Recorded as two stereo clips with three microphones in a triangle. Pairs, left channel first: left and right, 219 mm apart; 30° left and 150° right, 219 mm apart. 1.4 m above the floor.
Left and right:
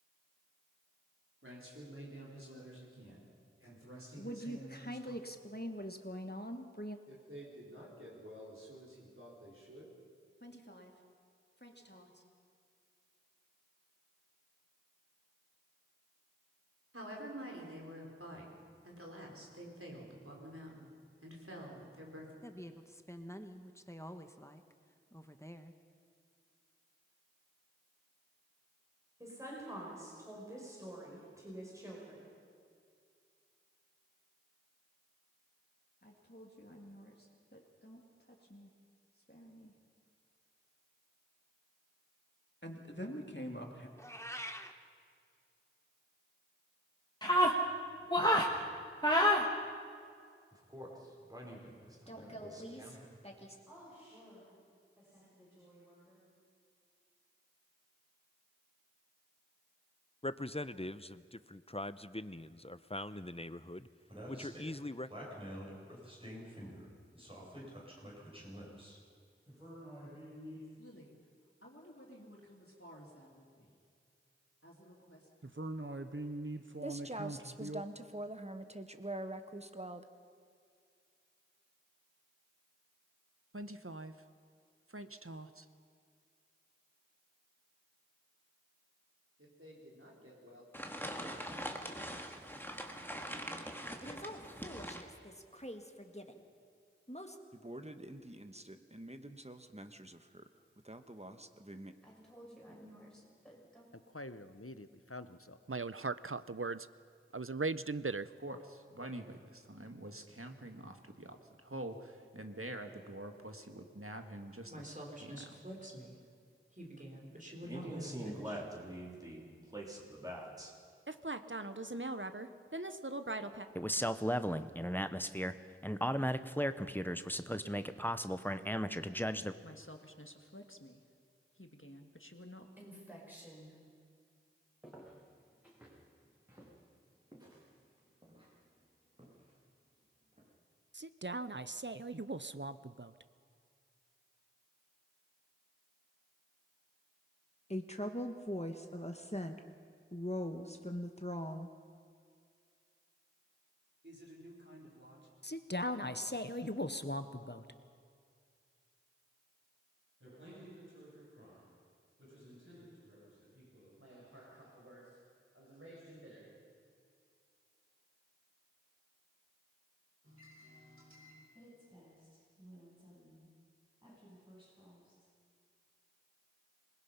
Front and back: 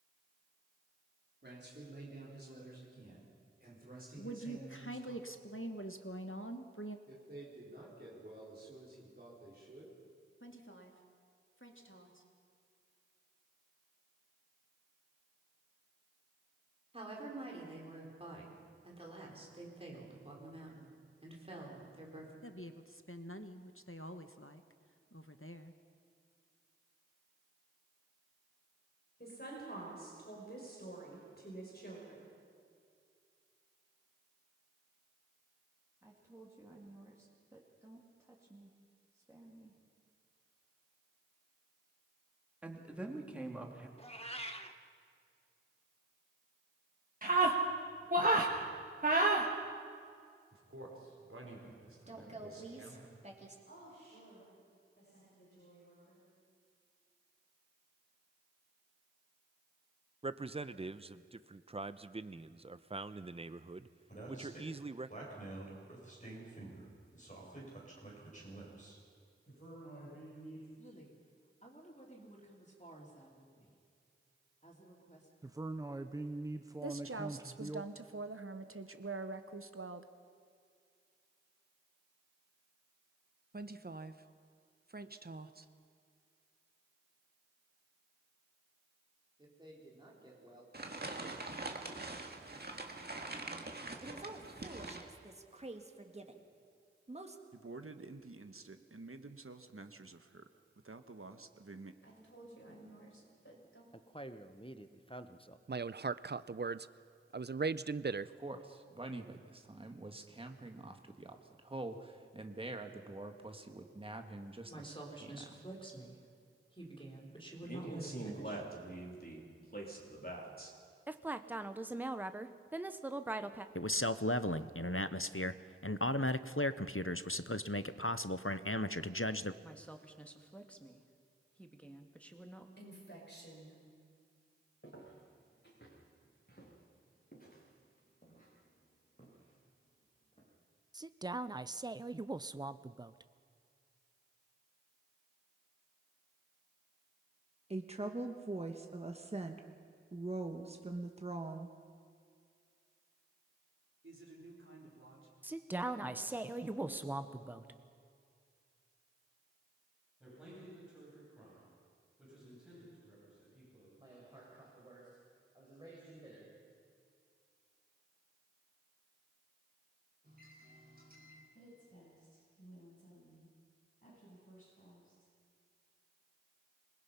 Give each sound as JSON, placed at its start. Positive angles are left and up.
{"t": 1.4, "sound": "a man speaking", "azimuth_deg": -110, "distance_m": 4.0}
{"t": 4.2, "sound": "a woman speaking", "azimuth_deg": 50, "distance_m": 1.3}
{"t": 7.1, "sound": "a man speaking", "azimuth_deg": -105, "distance_m": 5.0}
{"t": 10.4, "sound": "a woman speaking", "azimuth_deg": 55, "distance_m": 2.5}
{"t": 16.9, "sound": "a woman speaking", "azimuth_deg": -85, "distance_m": 4.5}
{"t": 22.4, "sound": "a woman speaking", "azimuth_deg": 15, "distance_m": 1.0}
{"t": 29.2, "sound": "a woman speaking", "azimuth_deg": -15, "distance_m": 4.5}
{"t": 36.0, "sound": "a woman speaking", "azimuth_deg": 135, "distance_m": 2.5}
{"t": 42.6, "sound": "a man speaking", "azimuth_deg": 125, "distance_m": 2.5}
{"t": 44.0, "sound": "a cat meowing", "azimuth_deg": 30, "distance_m": 1.0}
{"t": 47.2, "sound": "a scream", "azimuth_deg": 160, "distance_m": 1.5}
{"t": 50.5, "sound": "a man speaking", "azimuth_deg": -165, "distance_m": 4.5}
{"t": 52.1, "sound": "a woman speaking", "azimuth_deg": 150, "distance_m": 3.5}
{"t": 53.7, "sound": "a woman speaking", "azimuth_deg": -10, "distance_m": 7.5}
{"t": 60.2, "sound": "a man speaking", "azimuth_deg": 155, "distance_m": 0.6}
{"t": 64.1, "sound": "a man speaking", "azimuth_deg": -25, "distance_m": 7.0}
{"t": 69.5, "sound": "a man speaking", "azimuth_deg": -20, "distance_m": 9.0}
{"t": 70.8, "sound": "a woman speaking", "azimuth_deg": 85, "distance_m": 3.0}
{"t": 75.4, "sound": "a man speaking", "azimuth_deg": -75, "distance_m": 0.8}
{"t": 76.8, "sound": "a woman speaking", "azimuth_deg": -150, "distance_m": 1.1}
{"t": 83.5, "sound": "a woman speaking", "azimuth_deg": -105, "distance_m": 1.0}
{"t": 89.4, "sound": "a man speaking", "azimuth_deg": -80, "distance_m": 4.5}
{"t": 90.7, "sound": "crumpling", "azimuth_deg": 170, "distance_m": 1.6}
{"t": 94.0, "sound": "a woman speaking", "azimuth_deg": 150, "distance_m": 1.7}
{"t": 97.5, "sound": "a man speaking", "azimuth_deg": -150, "distance_m": 1.2}
{"t": 102.0, "sound": "a woman speaking", "azimuth_deg": 5, "distance_m": 6.0}
{"t": 103.9, "sound": "a man speaking", "azimuth_deg": 95, "distance_m": 0.8}
{"t": 105.7, "sound": "a man speaking", "azimuth_deg": -105, "distance_m": 0.5}
{"t": 108.2, "sound": "a man speaking", "azimuth_deg": -85, "distance_m": 1.6}
{"t": 114.7, "sound": "a woman speaking", "azimuth_deg": -35, "distance_m": 3.5}
{"t": 117.6, "sound": "a man speaking", "azimuth_deg": -15, "distance_m": 3.5}
{"t": 121.1, "sound": "a woman speaking", "azimuth_deg": -70, "distance_m": 1.0}
{"t": 123.8, "sound": "a man speaking", "azimuth_deg": 10, "distance_m": 0.7}
{"t": 129.6, "sound": "a woman speaking", "azimuth_deg": 115, "distance_m": 1.6}
{"t": 132.8, "sound": "a woman speaking", "azimuth_deg": -10, "distance_m": 6.0}
{"t": 134.8, "sound": "footsteps", "azimuth_deg": 0, "distance_m": 5.0}
{"t": 140.9, "sound": "a woman speaking", "azimuth_deg": -80, "distance_m": 0.6}
{"t": 147.7, "sound": "a woman speaking", "azimuth_deg": 150, "distance_m": 1.1}
{"t": 154.0, "sound": "a man speaking", "azimuth_deg": -125, "distance_m": 4.5}
{"t": 155.4, "sound": "a woman speaking", "azimuth_deg": 130, "distance_m": 1.0}
{"t": 160.2, "sound": "a man speaking", "azimuth_deg": -65, "distance_m": 9.0}
{"t": 164.0, "sound": "a man speaking", "azimuth_deg": -80, "distance_m": 5.5}
{"t": 170.2, "sound": "a microwave", "azimuth_deg": -105, "distance_m": 5.5}
{"t": 171.6, "sound": "a woman speaking", "azimuth_deg": -25, "distance_m": 9.5}